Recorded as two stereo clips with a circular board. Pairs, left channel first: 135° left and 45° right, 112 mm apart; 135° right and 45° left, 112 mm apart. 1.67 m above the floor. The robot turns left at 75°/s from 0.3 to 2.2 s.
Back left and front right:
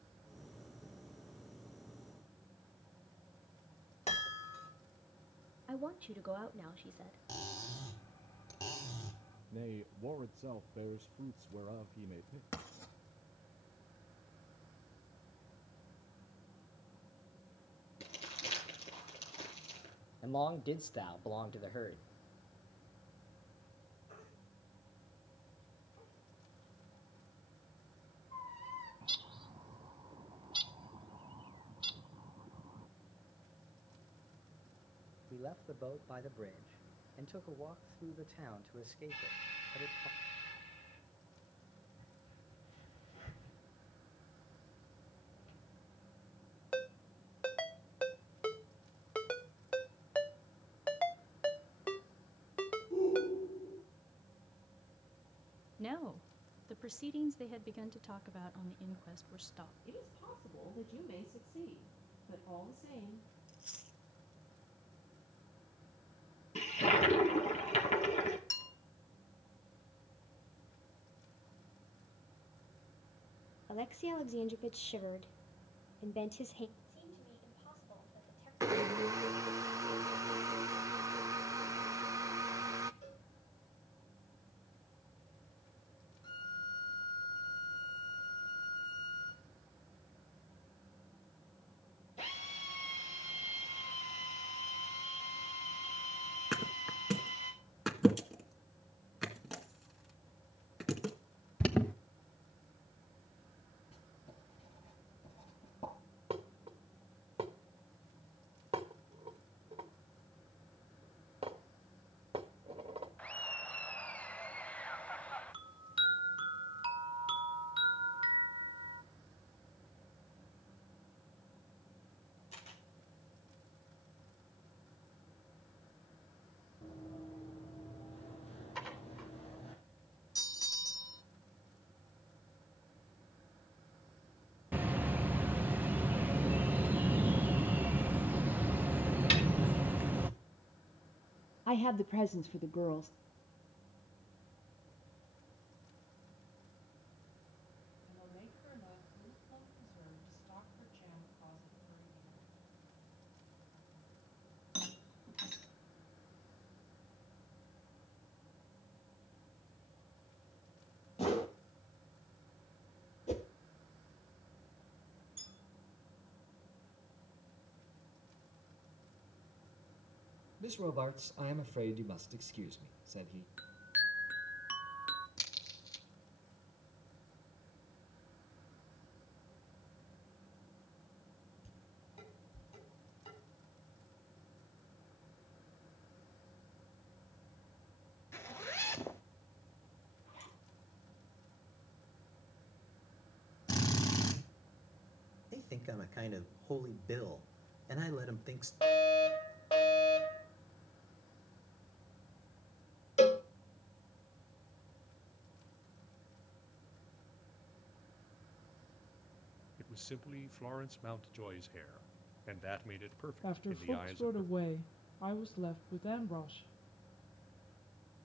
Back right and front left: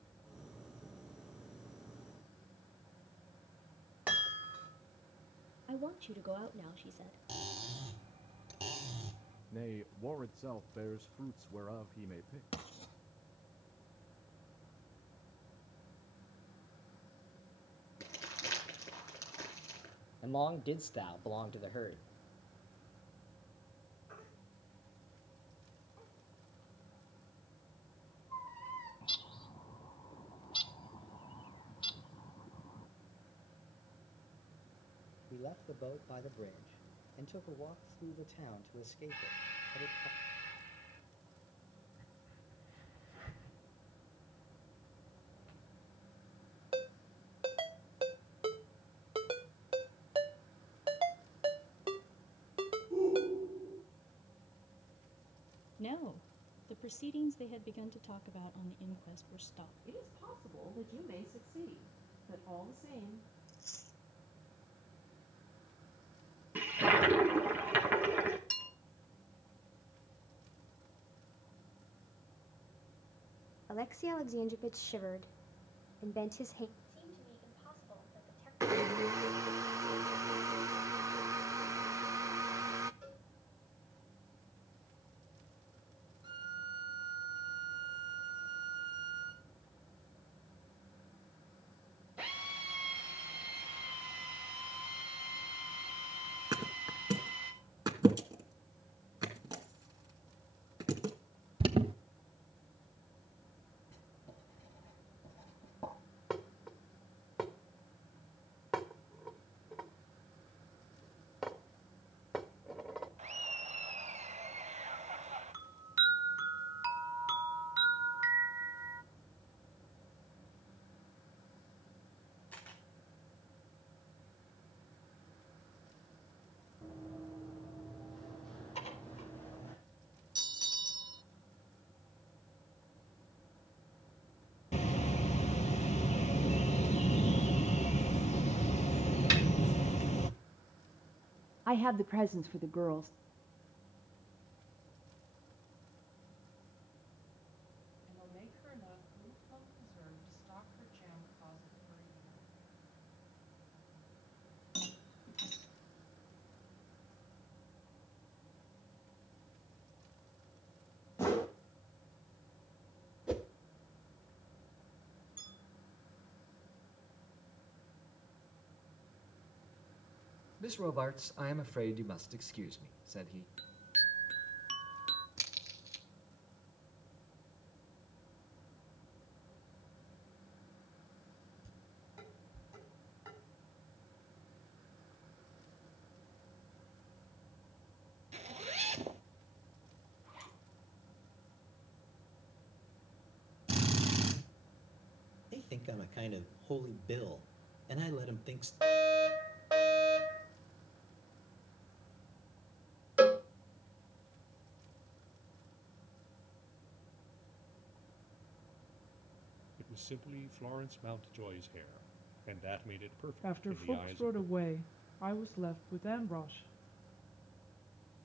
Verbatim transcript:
I want you to go out now, she said. Nay, war itself bears fruits whereof he may pick. And long didst thou belong to the herd. We left the boat by the bridge and took a walk through the town to escape it, but it No. The proceedings they had begun to talk about on the inquest were stopped. It is possible that you may succeed, but all the same... Alexei Alexandrovich shivered and bent his hand. It seemed to me impossible that the I have the presents for the girls. And they'll make her enough blue plum preserve to stock her jam closet for a year. Miss Robarts, I am afraid you must excuse me, said he. They think I'm a kind of holy Bill, and I let them think... St was simply Florence Mountjoy's hair, and that made it perfect. After Fuchs rode away, I was left with Ambrosch.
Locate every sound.
4.1 s a chime: 125° left, 5 m
5.7 s a woman speaking: 30° left, 1.3 m
7.3 s cutlery clinking: 80° left, 2.5 m
9.5 s a man speaking: 40° right, 0.6 m
12.5 s writing: 160° right, 3.5 m
18.0 s crumpling: 160° left, 6.5 m
20.2 s a man speaking: straight behind, 1.0 m
24.1 s a baby crying: 150° left, 4 m
29.0 s a bird: 90° right, 0.6 m
35.3 s a man speaking: 125° right, 1.1 m
39.1 s an alarm: 155° left, 3.5 m
42.0 s a crack: 120° left, 9.5 m
46.7 s a ringtone: 60° left, 1.0 m
52.9 s a shout: 105° left, 5.5 m
55.8 s a woman speaking: 130° right, 0.9 m
59.9 s a woman speaking: 115° left, 3 m
63.5 s chewing: 110° right, 1.0 m
66.5 s a toilet flushing: 120° left, 2.5 m
68.5 s a bell: 155° left, 1.1 m
73.7 s a woman speaking: 160° left, 1.1 m
76.8 s a woman speaking: 145° left, 9.5 m
78.6 s a blender: straight ahead, 0.7 m
83.0 s a cowbell: 125° left, 6.5 m
86.2 s a violin: 90° left, 0.8 m
92.2 s a drill: 125° left, 8 m
96.5 s a thud: 45° left, 1.9 m
101.6 s an alarm: 55° left, 1.1 m
103.9 s writing: 155° left, 6.5 m
106.3 s dishes clattering: 45° right, 1.6 m
113.2 s laughter: 55° left, 0.7 m
115.5 s a chime: 20° right, 2.5 m
122.5 s a camera shutter: 150° left, 3.5 m
126.8 s running footsteps: 120° left, 4 m; by 129.8 s 155° left, 4 m
128.8 s dishes clattering: 140° right, 3.5 m
130.3 s a bell: 80° left, 0.5 m
134.7 s a bird: 120° right, 1.0 m
139.3 s a snare drum: 105° left, 3.5 m
141.7 s a woman speaking: 120° left, 0.6 m
148.1 s a woman speaking: 130° left, 9.5 m
154.8 s a rattle: 130° right, 3 m
161.2 s a whoosh: 155° left, 3 m
163.3 s a whoosh: 125° left, 1.6 m
165.4 s a bell: 120° left, 8 m
170.6 s a man speaking: 35° right, 1.5 m
173.6 s a chime: 30° left, 0.7 m
175.4 s a crack: 95° left, 1.5 m
181.7 s dishes clattering: 110° left, 9 m
188.3 s a zipper: 65° left, 0.8 m
190.2 s a zipper: 130° left, 6 m
193.7 s a drill: 80° left, 3 m
195.5 s a man speaking: 20° left, 1.6 m
198.8 s a fire alarm: 100° left, 5.5 m
203.2 s a cowbell: 120° left, 1.0 m
209.8 s a man speaking: 50° left, 0.8 m
213.4 s a woman speaking: 155° left, 0.8 m